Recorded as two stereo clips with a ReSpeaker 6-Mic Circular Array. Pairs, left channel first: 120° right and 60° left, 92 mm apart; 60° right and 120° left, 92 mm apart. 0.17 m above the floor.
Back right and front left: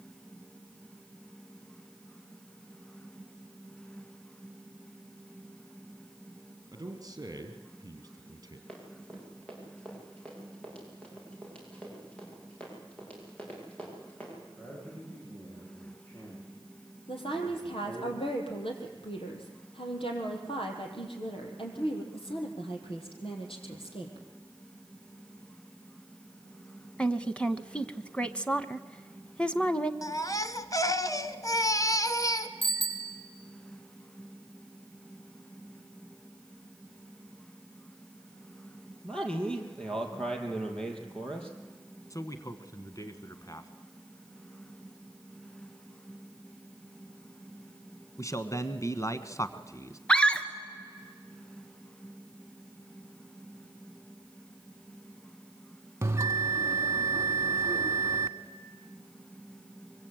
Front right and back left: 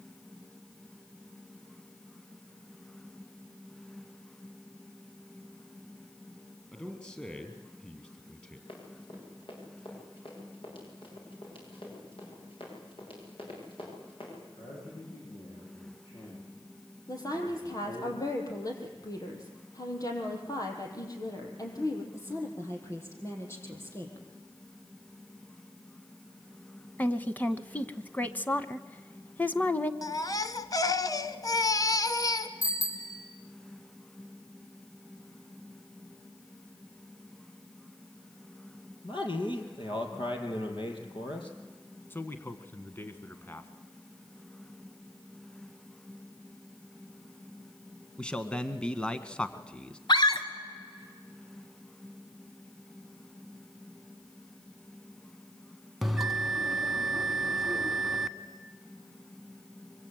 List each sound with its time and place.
6.7 s a man speaking: 15° left, 3.5 m
8.7 s running footsteps: 40° right, 9 m
14.6 s a man speaking: 50° right, 10 m
17.1 s a woman speaking: 110° right, 5 m
22.1 s a woman speaking: 120° right, 4.5 m
27.0 s a woman speaking: 70° right, 1.0 m
30.0 s a baby crying: 90° right, 0.9 m
32.6 s a bicycle bell: 110° right, 3.5 m
39.0 s a man speaking: 40° right, 4 m
42.1 s a man speaking: 110° right, 1.5 m
48.2 s a man speaking: 135° right, 1.2 m
50.1 s a scream: 40° right, 2.5 m
56.0 s a bell: 35° left, 1.0 m